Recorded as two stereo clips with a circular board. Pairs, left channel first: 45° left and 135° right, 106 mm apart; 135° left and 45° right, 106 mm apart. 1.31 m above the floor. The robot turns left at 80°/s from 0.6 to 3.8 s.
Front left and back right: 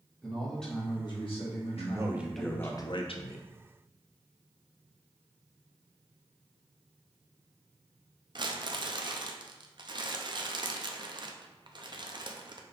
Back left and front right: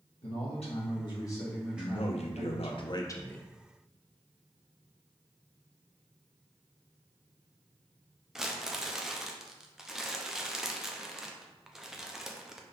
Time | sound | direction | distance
0.2 | a man speaking | 130° left | 1.8 m
1.8 | a man speaking | straight behind | 0.7 m
8.3 | crumpling | 130° right | 0.5 m